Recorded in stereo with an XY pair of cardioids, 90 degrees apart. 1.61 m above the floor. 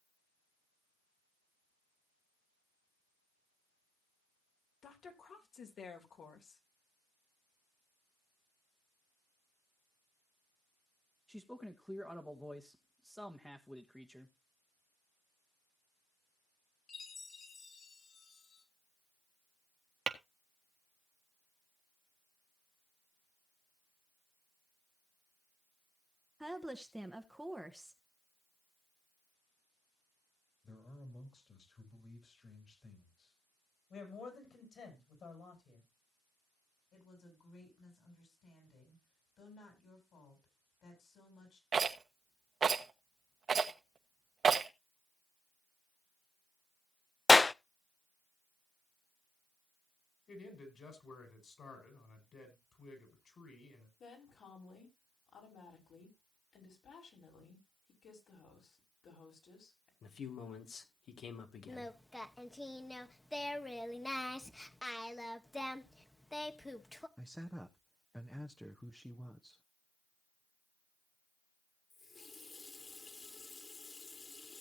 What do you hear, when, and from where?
4.8 s a woman speaking: 65° left, 3 m
11.3 s a man speaking: 5° left, 1.3 m
16.9 s a chime: 60° left, 4 m
20.1 s tapping: 45° right, 1.5 m
26.4 s a woman speaking: 5° right, 1.1 m
30.6 s a man speaking: 45° left, 3.5 m
33.9 s a man speaking: 60° left, 7.5 m
36.9 s a woman speaking: 70° left, 10 m
41.7 s a rattle: 45° right, 1.3 m
47.3 s a clap: 20° left, 0.5 m
50.3 s a man speaking: 55° left, 6 m
54.0 s a woman speaking: 70° left, 5.5 m
60.0 s a man speaking: 70° left, 2 m
61.7 s singing: 10° left, 1.4 m
67.2 s a man speaking: 5° left, 0.9 m
71.9 s a running tap: 40° left, 3 m